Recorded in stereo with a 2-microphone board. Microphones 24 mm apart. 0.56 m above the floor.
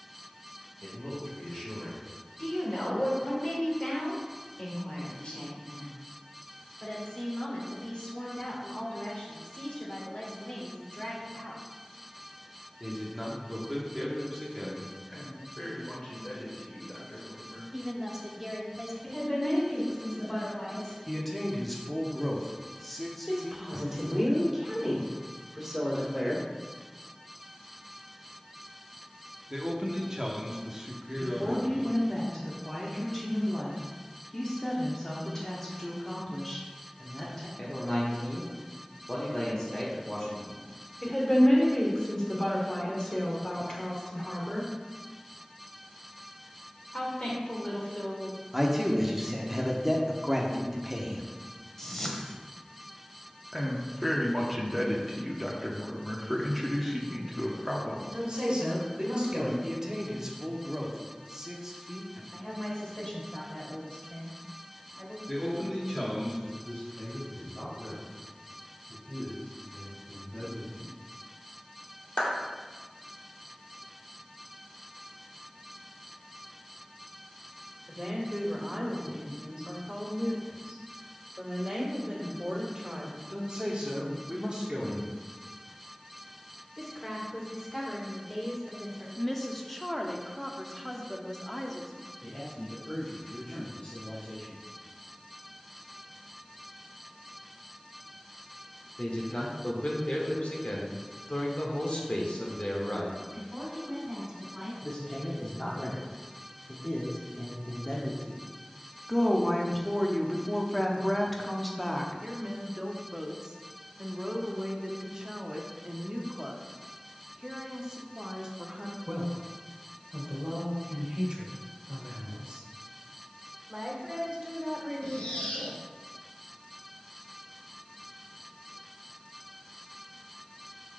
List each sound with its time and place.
0.8 s a man speaking: 45° left (ahead or behind), 2.5 m
2.4 s a woman speaking: 45° left (ahead or behind), 2 m
6.8 s a woman speaking: 50° left (ahead or behind), 1.7 m
12.8 s a man speaking: 5° left (ahead or behind), 1.4 m
15.1 s a man speaking: 40° left (ahead or behind), 2 m
17.7 s a woman speaking: 10° right (ahead or behind), 0.9 m
19.0 s a woman speaking: 25° left (ahead or behind), 2 m
21.1 s a man speaking: 5° left (ahead or behind), 0.8 m
23.3 s a woman speaking: 15° right (ahead or behind), 1.9 m
29.5 s a man speaking: 25° right (ahead or behind), 0.9 m
31.2 s a woman speaking: 20° left (ahead or behind), 0.9 m
37.6 s a man speaking: 40° left (ahead or behind), 1.3 m
41.0 s a woman speaking: 25° left (ahead or behind), 1.9 m
46.9 s a woman speaking: 55° left (ahead or behind), 1.9 m
48.5 s a man speaking: 10° right (ahead or behind), 0.9 m
51.8 s a whoosh: 15° left (ahead or behind), 0.9 m
53.5 s a man speaking: centre (ahead or behind), 0.8 m
58.1 s a man speaking: 45° right (ahead or behind), 2.0 m
59.6 s a man speaking: 25° right (ahead or behind), 1.0 m
62.3 s a woman speaking: 45° left (ahead or behind), 3 m
65.3 s a man speaking: 15° left (ahead or behind), 1.7 m
66.6 s a man speaking: 50° left (ahead or behind), 3 m
72.2 s a clap: 50° left (ahead or behind), 1.4 m
77.9 s a woman speaking: 35° right (ahead or behind), 1.9 m
83.3 s a man speaking: 30° right (ahead or behind), 1.6 m
86.8 s a woman speaking: 5° left (ahead or behind), 1.6 m
89.2 s a woman speaking: 10° left (ahead or behind), 0.6 m
92.2 s a man speaking: 55° left (ahead or behind), 2.5 m
99.0 s a man speaking: 55° left (ahead or behind), 1.3 m
103.3 s a woman speaking: 10° right (ahead or behind), 2 m
104.8 s a man speaking: 35° left (ahead or behind), 1.1 m
109.1 s a woman speaking: centre (ahead or behind), 0.7 m
112.2 s a woman speaking: 25° right (ahead or behind), 0.7 m
119.0 s a man speaking: 45° right (ahead or behind), 1.5 m
123.7 s a woman speaking: 45° right (ahead or behind), 1.4 m
125.0 s a squeak: 50° left (ahead or behind), 1.6 m